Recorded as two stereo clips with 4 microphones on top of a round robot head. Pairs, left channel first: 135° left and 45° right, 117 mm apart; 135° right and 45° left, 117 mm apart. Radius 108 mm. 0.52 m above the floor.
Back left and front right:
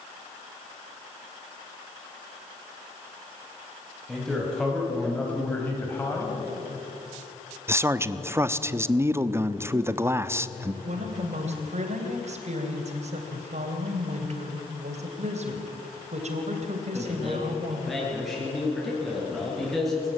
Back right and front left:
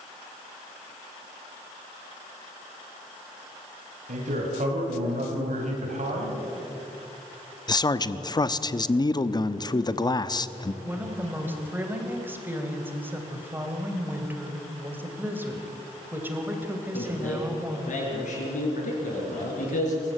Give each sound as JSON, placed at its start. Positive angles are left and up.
{"t": 4.1, "sound": "a man speaking", "azimuth_deg": 45, "distance_m": 4.0}
{"t": 7.7, "sound": "a man speaking", "azimuth_deg": -105, "distance_m": 0.9}
{"t": 10.8, "sound": "a woman speaking", "azimuth_deg": -25, "distance_m": 3.0}
{"t": 16.9, "sound": "a man speaking", "azimuth_deg": -140, "distance_m": 8.0}